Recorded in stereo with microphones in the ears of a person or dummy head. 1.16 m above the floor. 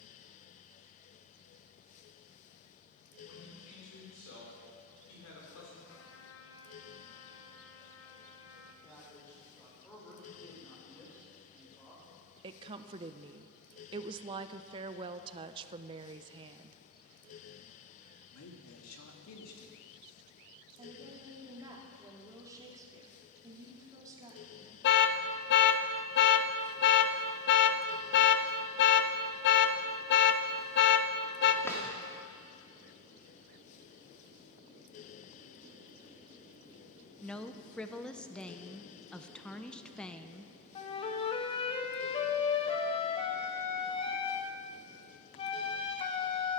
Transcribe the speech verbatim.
It comforted me. It was like a farewell touch from Mary's hand. Maybe that shot finished it. And again, even that, when Will Shakespeare, when you first got here. No frivolous dame of tarnished fame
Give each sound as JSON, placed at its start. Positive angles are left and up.
{"t": 3.2, "sound": "a man speaking", "side_deg": 55, "distance_m": 4.5}
{"t": 5.9, "sound": "a trumpet", "side_deg": 80, "distance_m": 1.5}
{"t": 8.8, "sound": "a man speaking", "side_deg": 15, "distance_m": 4.0}
{"t": 12.4, "sound": "a woman speaking", "side_deg": -30, "distance_m": 0.5}
{"t": 18.3, "sound": "a man speaking", "side_deg": 85, "distance_m": 1.9}
{"t": 20.8, "sound": "a woman speaking", "side_deg": -20, "distance_m": 2.0}
{"t": 24.8, "sound": "an alarm", "side_deg": 60, "distance_m": 0.8}
{"t": 31.6, "sound": "a drawer", "side_deg": 15, "distance_m": 1.6}
{"t": 37.2, "sound": "a woman speaking", "side_deg": 5, "distance_m": 0.5}
{"t": 40.8, "sound": "a flute", "side_deg": 30, "distance_m": 0.8}